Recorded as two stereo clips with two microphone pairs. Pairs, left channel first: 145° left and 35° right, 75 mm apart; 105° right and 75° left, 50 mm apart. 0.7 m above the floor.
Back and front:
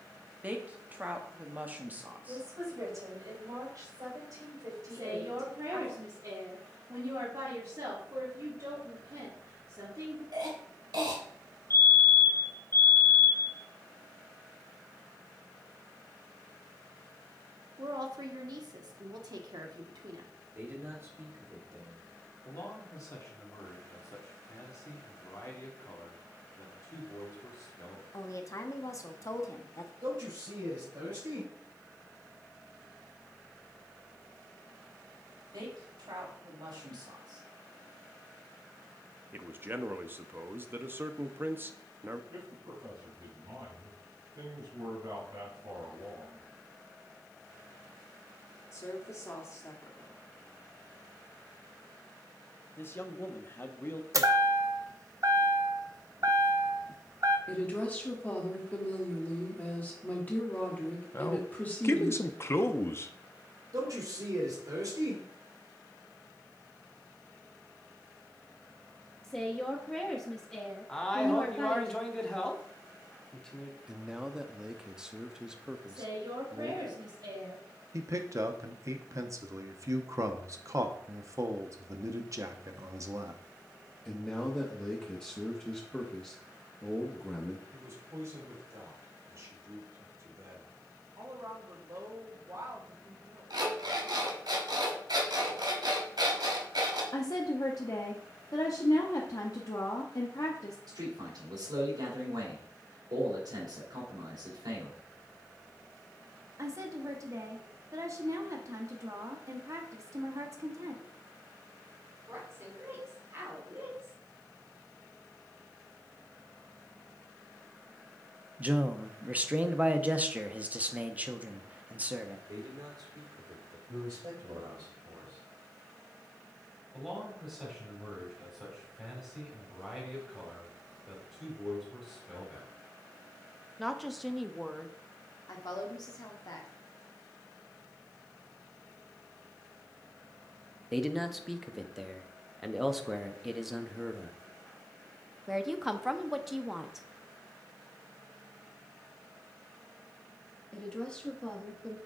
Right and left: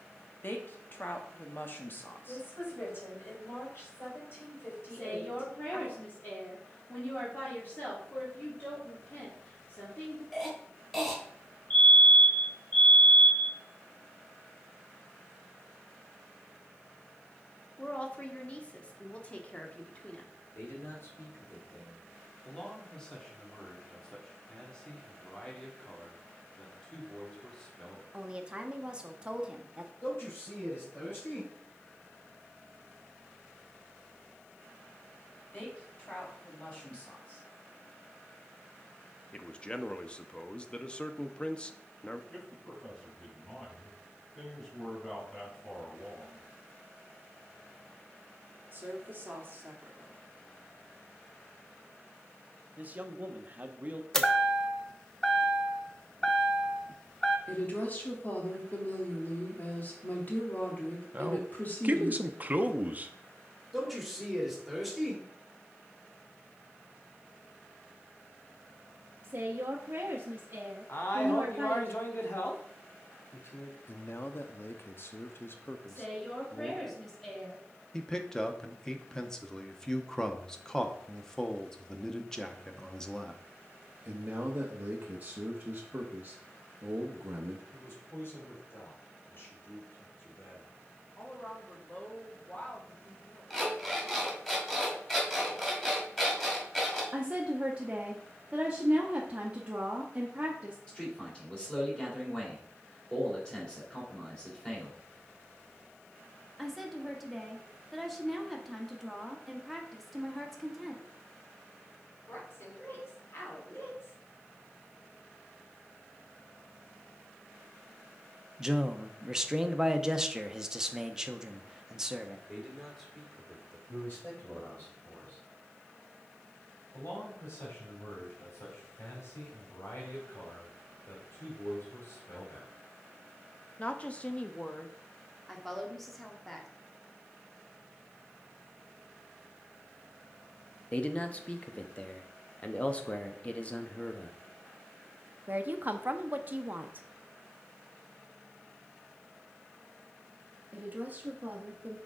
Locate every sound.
0.4 s a woman speaking: 90° right, 1.0 m
2.3 s a woman speaking: 65° right, 4 m
4.9 s a woman speaking: 60° right, 1.8 m
10.3 s a cough: 15° right, 2.5 m
11.7 s a fire alarm: 160° right, 3 m
17.8 s a woman speaking: 40° right, 1.1 m
20.6 s a man speaking: 80° right, 2.5 m
22.4 s a man speaking: 175° right, 1.8 m
28.1 s a woman speaking: 135° left, 0.8 m
30.0 s a man speaking: 65° right, 2.5 m
35.5 s a woman speaking: 45° right, 3 m
39.3 s a man speaking: 50° right, 0.5 m
42.3 s a man speaking: 15° right, 2.5 m
48.7 s a woman speaking: 110° left, 1.5 m
52.8 s a man speaking: 110° left, 0.7 m
54.1 s a chime: 25° right, 0.7 m
57.5 s a woman speaking: 150° right, 1.5 m
61.1 s a man speaking: 110° left, 0.6 m
63.7 s a man speaking: 10° right, 1.8 m
69.2 s a woman speaking: 75° left, 0.9 m
70.9 s a man speaking: 130° right, 1.1 m
73.9 s a man speaking: 110° right, 0.7 m
75.9 s a woman speaking: 25° right, 4 m
77.9 s a man speaking: 30° right, 0.7 m
84.0 s a man speaking: 75° left, 0.8 m
87.7 s a man speaking: 75° right, 2.5 m
91.2 s a woman speaking: 55° right, 1.4 m
93.5 s an alarm clock: 20° right, 2 m
97.1 s a woman speaking: 130° left, 0.7 m
100.9 s a man speaking: 35° right, 2.5 m
106.6 s a woman speaking: 15° right, 1.3 m
112.3 s a woman speaking: 80° right, 2.5 m
118.6 s a man speaking: 15° left, 0.6 m
122.5 s a man speaking: 15° right, 1.8 m
123.9 s a man speaking: 50° right, 3.5 m
126.9 s a man speaking: 120° right, 2.5 m
133.8 s a woman speaking: 120° right, 0.6 m
135.5 s a woman speaking: 170° left, 1.2 m
140.9 s a man speaking: 115° right, 0.6 m
145.5 s a woman speaking: 50° left, 0.6 m
150.7 s a woman speaking: 75° left, 1.1 m